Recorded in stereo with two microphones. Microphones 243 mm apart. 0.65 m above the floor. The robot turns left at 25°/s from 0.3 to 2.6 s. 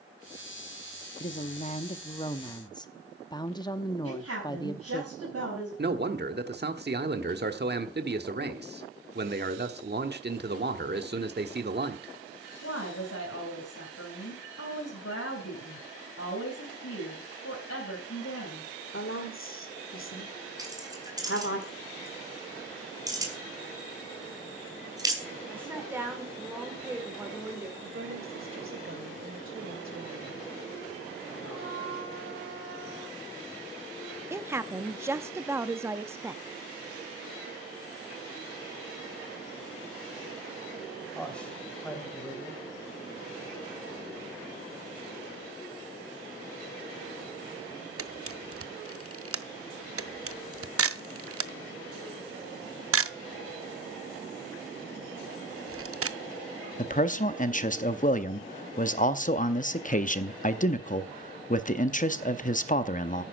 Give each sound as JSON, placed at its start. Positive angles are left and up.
{"t": 1.2, "sound": "a woman speaking", "azimuth_deg": 60, "distance_m": 0.6}
{"t": 4.0, "sound": "a woman speaking", "side_deg": -75, "distance_m": 4.5}
{"t": 5.8, "sound": "a man speaking", "side_deg": -45, "distance_m": 1.3}
{"t": 12.6, "sound": "a woman speaking", "side_deg": 70, "distance_m": 3.5}
{"t": 18.9, "sound": "a woman speaking", "side_deg": 55, "distance_m": 2.0}
{"t": 20.6, "sound": "keys jangling", "side_deg": -15, "distance_m": 2.5}
{"t": 25.5, "sound": "a woman speaking", "side_deg": -10, "distance_m": 2.0}
{"t": 27.8, "sound": "a woman speaking", "side_deg": -60, "distance_m": 3.0}
{"t": 31.4, "sound": "a trumpet", "side_deg": 60, "distance_m": 4.0}
{"t": 34.3, "sound": "a woman speaking", "side_deg": -10, "distance_m": 0.6}
{"t": 41.1, "sound": "a man speaking", "side_deg": 5, "distance_m": 3.0}
{"t": 48.0, "sound": "a camera shutter", "side_deg": -65, "distance_m": 0.6}
{"t": 50.0, "sound": "a camera shutter", "side_deg": -65, "distance_m": 0.5}
{"t": 56.8, "sound": "a man speaking", "side_deg": 35, "distance_m": 0.6}